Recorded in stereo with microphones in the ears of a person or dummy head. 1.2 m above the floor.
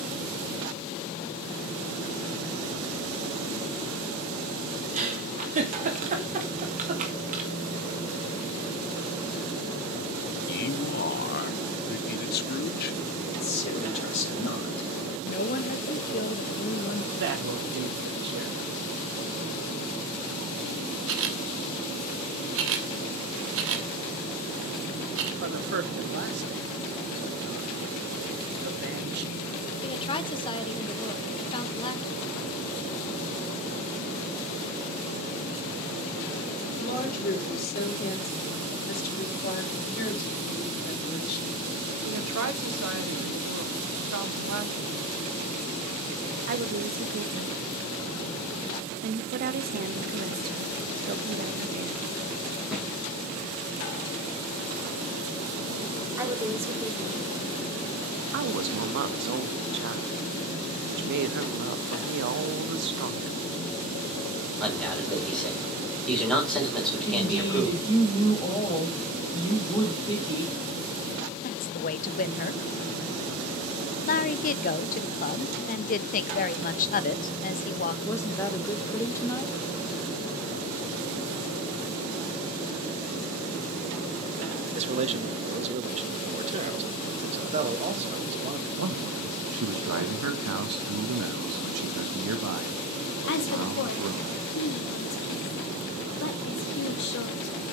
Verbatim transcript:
You are thinking it's Scrooge? So interested not. No one has been killed. Anyone that will do sure. For the first and last name. The Banshee. They had tried society in the book. They found the last large roof was so handsome as to require years of preparation. We have tried society before. Found the last one. I will do as you please. Then he put out his hand and caressed her, stroking down her hair. I will do as you please. I was my mother's only child, which made her love for me all the stronger. Undoubtedly, he said. These are not sentiments which can be approved. If you knew all, you would pity. That's the way to win her. Larry did go to the club, and did think very much of it as he walked. Wasn't that a good pudding tonight? This relation was a relation for Charles. Isabella also responded. Oh. She was driving her cows through the meadows when she took nearby. As for the port,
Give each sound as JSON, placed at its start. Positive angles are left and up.
{"t": 4.9, "sound": "a giggle", "side_deg": -40, "distance_m": 2.0}
{"t": 10.5, "sound": "a man speaking", "side_deg": 40, "distance_m": 0.5}
{"t": 13.3, "sound": "a man speaking", "side_deg": 65, "distance_m": 3.0}
{"t": 15.2, "sound": "a woman speaking", "side_deg": 35, "distance_m": 0.7}
{"t": 17.1, "sound": "a man speaking", "side_deg": -60, "distance_m": 1.2}
{"t": 21.1, "sound": "a camera shutter", "side_deg": -65, "distance_m": 1.1}
{"t": 25.4, "sound": "a man speaking", "side_deg": -50, "distance_m": 1.0}
{"t": 29.8, "sound": "a woman speaking", "side_deg": 25, "distance_m": 1.1}
{"t": 36.8, "sound": "a woman speaking", "side_deg": 50, "distance_m": 3.5}
{"t": 42.0, "sound": "a woman speaking", "side_deg": -70, "distance_m": 1.6}
{"t": 46.5, "sound": "a woman speaking", "side_deg": -40, "distance_m": 0.6}
{"t": 52.7, "sound": "a thud", "side_deg": 0, "distance_m": 4.5}
{"t": 56.2, "sound": "a woman speaking", "side_deg": -10, "distance_m": 3.0}
{"t": 58.3, "sound": "a woman speaking", "side_deg": -60, "distance_m": 1.0}
{"t": 64.6, "sound": "a man speaking", "side_deg": 5, "distance_m": 5.0}
{"t": 67.0, "sound": "a woman speaking", "side_deg": 25, "distance_m": 5.5}
{"t": 71.4, "sound": "a woman speaking", "side_deg": 40, "distance_m": 0.5}
{"t": 78.0, "sound": "a woman speaking", "side_deg": 15, "distance_m": 1.0}
{"t": 84.8, "sound": "a man speaking", "side_deg": -35, "distance_m": 1.6}
{"t": 88.8, "sound": "a man speaking", "side_deg": -80, "distance_m": 1.2}
{"t": 93.3, "sound": "a woman speaking", "side_deg": 65, "distance_m": 1.6}